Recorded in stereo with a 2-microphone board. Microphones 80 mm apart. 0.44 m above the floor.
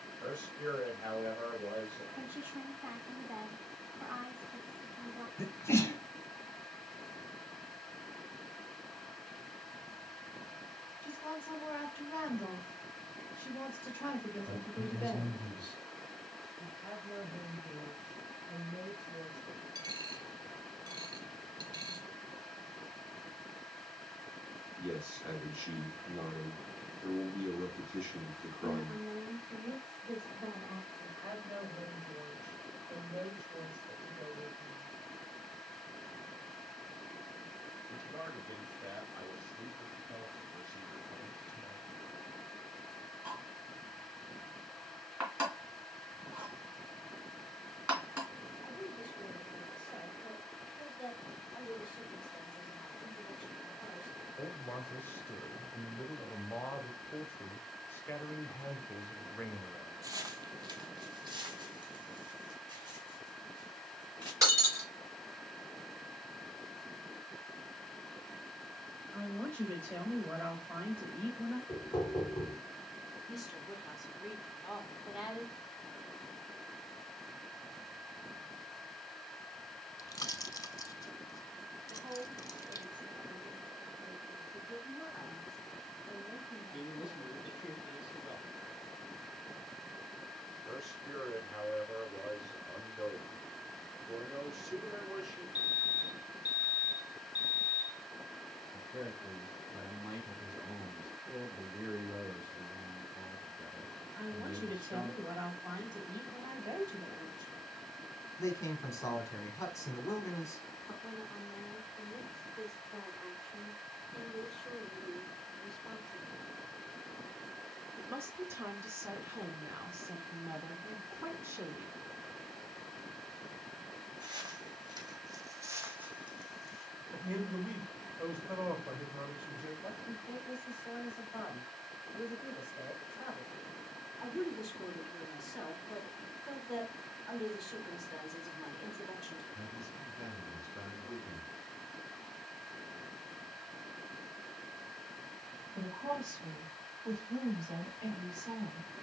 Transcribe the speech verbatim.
Her spirit, however, was... And she shrank back in the bed, her eyes fixed upon Doctor She's gone somewhere after Randolph. She wants to try to get him to go to bed. We have no home here, and no tears for you. Yes, added she, nodding. There will be a repetition of the crime. This bad actor. I have no home, George, and no choice but to go with you. With guard against that, I will sleep with the telephone receiver close to my ear. I read this word for myself, but heard that under the circumstances of my intellectual heart. Old Martha stood in the middle of a mob of poultry, scattering handfuls of grain around. I want you to tell me what I'll find to eat when I... Mister Woodhouse agreed to all, but added... Behold the face of our Lord, forgive your eyes, and let him... In this mood, the truth is welcome. Her spirit, however, was ungoing, for no sooner was she... Apparently, by the might of his arms, pulled the weary rowers along all together. I want you to tell me what I'll find to eat when I go to the village. They came from solitary huts in the wilderness. But when a man commits this bad action, he will surely be responsible. It must be time to set home now, said her mother. I am quite chilly. At the end of the week, I was cut off by hypnotic suggestion. What you think, Missus Sloan, is the problem? It was a good escape, probably. I wouldn't discord it here myself, but felt that under the circumstances of my introduction to... And his companions found with him. The crossway, with rooms on every side.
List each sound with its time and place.
0.2 s a man speaking: 35° right (ahead or behind), 3 m
2.2 s a woman speaking: 25° right (ahead or behind), 0.9 m
5.4 s a sneeze: 35° left (ahead or behind), 0.9 m
11.0 s a woman speaking: 25° left (ahead or behind), 1.7 m
14.5 s a man speaking: 60° right (ahead or behind), 2 m
16.6 s a woman speaking: 10° right (ahead or behind), 1.8 m
19.8 s a dropped coin: 60° right (ahead or behind), 0.7 m
24.8 s a man speaking: 25° right (ahead or behind), 2.5 m
28.6 s a woman speaking: 65° right (ahead or behind), 1.7 m
31.0 s a woman speaking: 50° right (ahead or behind), 2.5 m
37.9 s a man speaking: 55° right (ahead or behind), 2.5 m
43.2 s cutlery clinking: 25° right (ahead or behind), 2.5 m
48.6 s a woman speaking: 10° left (ahead or behind), 1.6 m
54.4 s a man speaking: 25° left (ahead or behind), 0.9 m
60.0 s footsteps: 50° right (ahead or behind), 0.8 m; by 64.3 s 60° right (ahead or behind), 3 m
64.4 s breaking glass: 40° right (ahead or behind), 2.5 m
69.1 s a woman speaking: 20° right (ahead or behind), 1.6 m
71.7 s knocking: 65° left (ahead or behind), 0.9 m
73.3 s a woman speaking: centre (ahead or behind), 1.4 m
80.0 s a pop: 50° left (ahead or behind), 0.5 m
81.9 s a woman speaking: 55° right (ahead or behind), 3 m
84.5 s a woman speaking: centre (ahead or behind), 1.4 m
86.7 s a man speaking: 20° right (ahead or behind), 2.5 m
90.7 s a man speaking: centre (ahead or behind), 1.3 m
95.5 s a fire alarm: 25° right (ahead or behind), 3 m
98.7 s a man speaking: 15° right (ahead or behind), 1.0 m
104.2 s a woman speaking: 50° right (ahead or behind), 2.5 m
108.4 s a man speaking: 40° left (ahead or behind), 1.0 m
111.0 s a woman speaking: 5° left (ahead or behind), 1.0 m
118.0 s a woman speaking: 30° right (ahead or behind), 0.8 m
124.2 s footsteps: 60° right (ahead or behind), 1.1 m; by 126.9 s centre (ahead or behind), 1.2 m
127.1 s a man speaking: 20° right (ahead or behind), 2.0 m
129.8 s a man speaking: 30° left (ahead or behind), 1.8 m
134.2 s a woman speaking: centre (ahead or behind), 1.6 m
139.5 s a man speaking: 40° right (ahead or behind), 1.8 m
145.8 s a woman speaking: 45° right (ahead or behind), 2.5 m